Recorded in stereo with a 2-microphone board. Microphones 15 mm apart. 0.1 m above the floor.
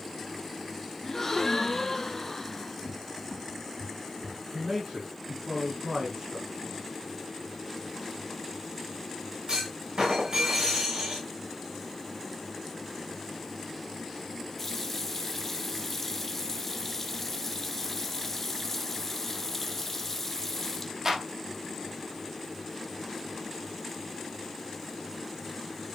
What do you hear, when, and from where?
1.0 s a gasp: 25° left (ahead or behind), 1.7 m
2.9 s a cupboard door: 55° right (ahead or behind), 5 m
4.5 s a man speaking: 40° right (ahead or behind), 6 m
9.5 s a clunk: 55° right (ahead or behind), 6 m
14.6 s a running tap: 25° left (ahead or behind), 1.9 m
21.1 s a clap: 35° right (ahead or behind), 3 m